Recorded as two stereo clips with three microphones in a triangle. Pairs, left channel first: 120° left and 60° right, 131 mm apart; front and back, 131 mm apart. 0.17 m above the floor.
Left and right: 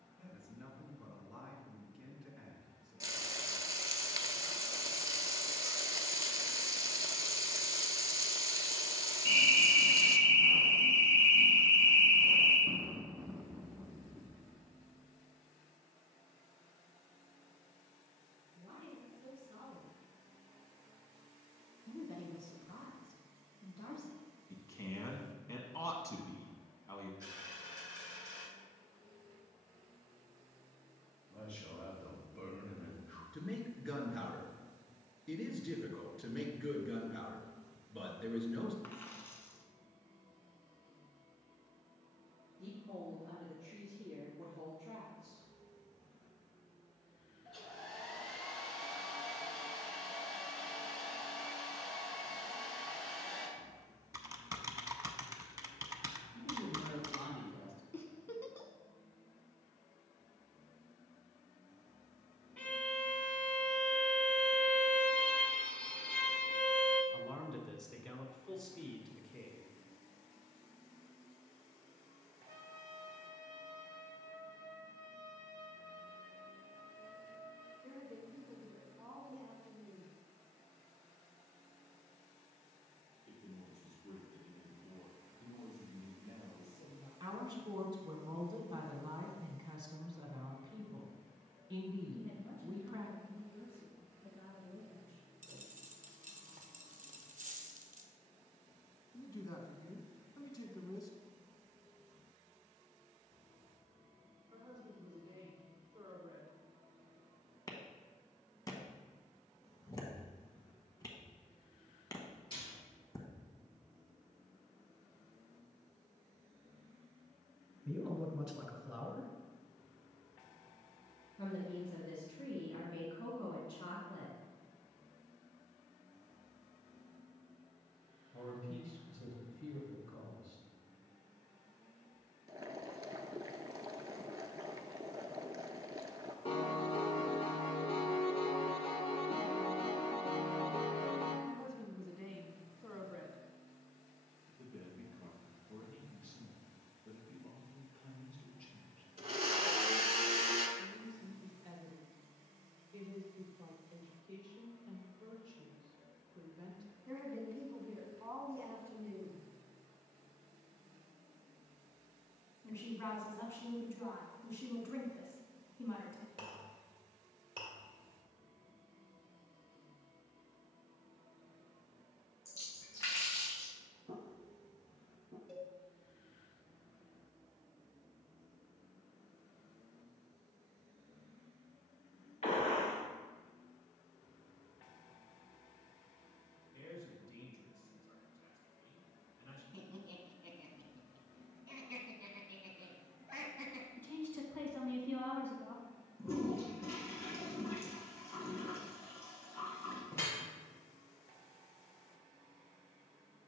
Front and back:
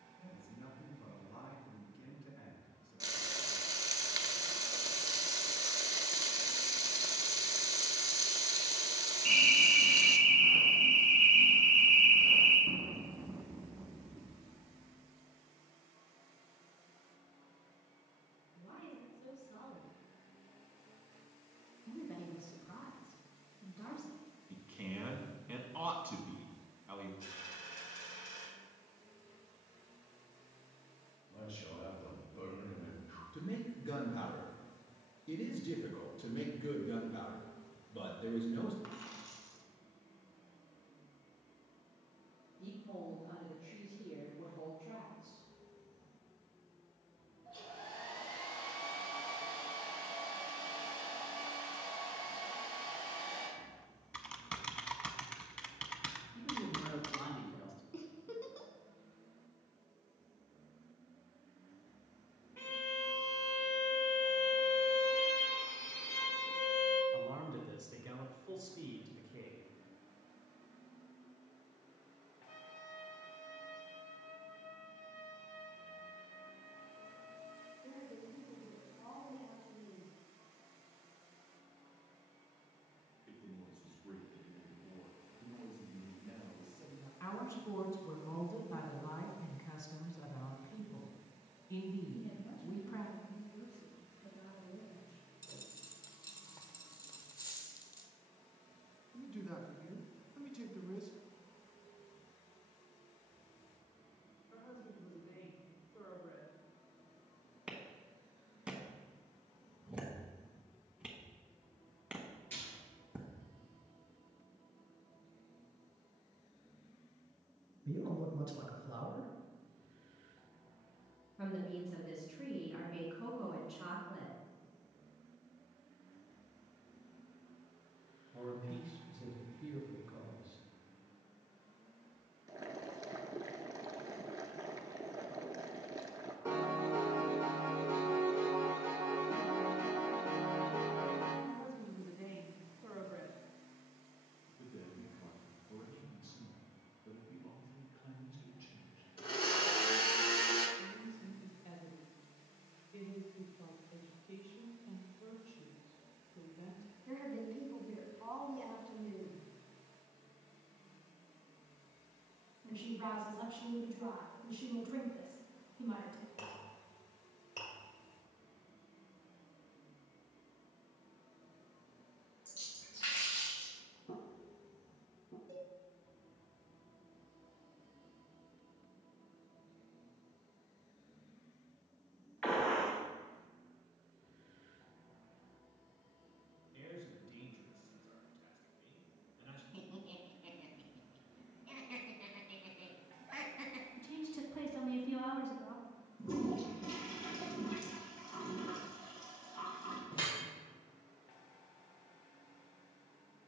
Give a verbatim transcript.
That is nothing but a lie from beginning to end, said Mister Blair. Why is it so solid? Everybody was surprised. And Darcy. He can and ought to be. Elliot. I shall have them burn him in... To make gunpowder. It is difficult to make good gunpowder, but there is no... Deep holes under the trees here would hold tracks. Even with Merv Blondie dust. Alarmed at this, they galloped full speed to the cave. There have been people here all the afternoon. If the noise was great the day before, the noise it is now is seven... Our sports were molded by the life and customs of our people. Indeed, we practice university without a village. Let me do that for you. Let me take the risk. Her husband was a Dane, thoroughbred. You don't look much like a flower. From the beans of this tree are made cocoa and chocolate. Our peace was at a fearful cost. Her husband was a Dane, thoroughbred. The bell be carven, or it ain't small, but it be long and clans to a change. The reason is evident. It is because education and virtues prevent... There have been people here all the afternoon. When she rouses up, she will be dry, and she will drink this, he muttered. Airs are dangerous, says our catastrophe, and I should... The change took place only a few hours ago.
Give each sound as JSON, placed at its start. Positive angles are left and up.
{"t": 0.2, "sound": "a man speaking", "azimuth_deg": 25, "distance_m": 2.0}
{"t": 3.0, "sound": "frying", "azimuth_deg": -120, "distance_m": 0.5}
{"t": 9.2, "sound": "an alarm", "azimuth_deg": 80, "distance_m": 2.5}
{"t": 12.7, "sound": "an explosion", "azimuth_deg": -130, "distance_m": 0.7}
{"t": 18.6, "sound": "a woman speaking", "azimuth_deg": -20, "distance_m": 2.5}
{"t": 21.9, "sound": "a woman speaking", "azimuth_deg": 70, "distance_m": 2.0}
{"t": 24.5, "sound": "a man speaking", "azimuth_deg": 130, "distance_m": 1.1}
{"t": 27.2, "sound": "a dropped coin", "azimuth_deg": 5, "distance_m": 3.0}
{"t": 31.3, "sound": "a man speaking", "azimuth_deg": 40, "distance_m": 3.0}
{"t": 33.3, "sound": "a man speaking", "azimuth_deg": 35, "distance_m": 2.0}
{"t": 38.8, "sound": "a dropped coin", "azimuth_deg": 50, "distance_m": 0.9}
{"t": 42.6, "sound": "a woman speaking", "azimuth_deg": 25, "distance_m": 3.0}
{"t": 47.5, "sound": "a hair dryer", "azimuth_deg": 35, "distance_m": 2.0}
{"t": 53.6, "sound": "typing on a keyboard", "azimuth_deg": -70, "distance_m": 0.5}
{"t": 56.4, "sound": "a man speaking", "azimuth_deg": 85, "distance_m": 2.5}
{"t": 57.9, "sound": "a giggle", "azimuth_deg": 60, "distance_m": 0.8}
{"t": 62.6, "sound": "a violin", "azimuth_deg": 50, "distance_m": 0.9}
{"t": 67.1, "sound": "a man speaking", "azimuth_deg": -155, "distance_m": 1.4}
{"t": 72.5, "sound": "a trumpet", "azimuth_deg": 0, "distance_m": 1.8}
{"t": 77.8, "sound": "a woman speaking", "azimuth_deg": 15, "distance_m": 1.5}
{"t": 83.3, "sound": "a man speaking", "azimuth_deg": 100, "distance_m": 2.5}
{"t": 87.2, "sound": "a woman speaking", "azimuth_deg": -45, "distance_m": 1.3}
{"t": 92.1, "sound": "a woman speaking", "azimuth_deg": 50, "distance_m": 3.0}
{"t": 95.4, "sound": "a dropped coin", "azimuth_deg": -65, "distance_m": 0.8}
{"t": 99.1, "sound": "a man speaking", "azimuth_deg": 105, "distance_m": 1.3}
{"t": 104.5, "sound": "a woman speaking", "azimuth_deg": -50, "distance_m": 1.2}
{"t": 107.7, "sound": "a clap", "azimuth_deg": 110, "distance_m": 1.0}
{"t": 112.5, "sound": "a splash", "azimuth_deg": 70, "distance_m": 3.0}
{"t": 117.8, "sound": "a man speaking", "azimuth_deg": -145, "distance_m": 1.6}
{"t": 121.4, "sound": "a woman speaking", "azimuth_deg": 95, "distance_m": 1.7}
{"t": 128.3, "sound": "a man speaking", "azimuth_deg": 105, "distance_m": 3.0}
{"t": 132.5, "sound": "boiling", "azimuth_deg": -120, "distance_m": 0.6}
{"t": 136.4, "sound": "a piano", "azimuth_deg": 120, "distance_m": 1.4}
{"t": 141.4, "sound": "a woman speaking", "azimuth_deg": -160, "distance_m": 1.0}
{"t": 144.5, "sound": "a man speaking", "azimuth_deg": 40, "distance_m": 3.0}
{"t": 149.2, "sound": "a blender", "azimuth_deg": -40, "distance_m": 0.9}
{"t": 150.8, "sound": "a woman speaking", "azimuth_deg": -5, "distance_m": 2.5}
{"t": 157.1, "sound": "a woman speaking", "azimuth_deg": -110, "distance_m": 1.5}
{"t": 162.6, "sound": "a woman speaking", "azimuth_deg": 175, "distance_m": 1.6}
{"t": 166.4, "sound": "a clink", "azimuth_deg": -15, "distance_m": 1.9}
{"t": 172.4, "sound": "a splash", "azimuth_deg": 55, "distance_m": 2.5}
{"t": 174.1, "sound": "knocking", "azimuth_deg": -30, "distance_m": 1.8}
{"t": 175.5, "sound": "a cowbell", "azimuth_deg": -145, "distance_m": 1.8}
{"t": 182.4, "sound": "a gunshot", "azimuth_deg": 80, "distance_m": 2.5}
{"t": 186.7, "sound": "a man speaking", "azimuth_deg": 170, "distance_m": 1.4}
{"t": 189.7, "sound": "laughter", "azimuth_deg": -110, "distance_m": 1.4}
{"t": 194.0, "sound": "a woman speaking", "azimuth_deg": 55, "distance_m": 1.8}
{"t": 196.2, "sound": "a toilet flushing", "azimuth_deg": 55, "distance_m": 2.0}
{"t": 200.1, "sound": "dripping", "azimuth_deg": 50, "distance_m": 2.0}